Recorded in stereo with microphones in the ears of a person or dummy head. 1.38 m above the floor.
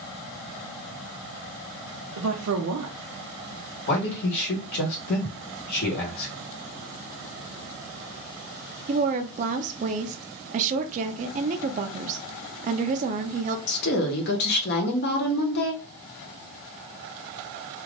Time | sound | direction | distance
2.2 | a woman speaking | 80° right | 0.7 m
3.9 | a man speaking | 60° left (ahead or behind) | 1.3 m
8.9 | a woman speaking | 40° right (ahead or behind) | 0.6 m
13.7 | a woman speaking | 60° left (ahead or behind) | 1.2 m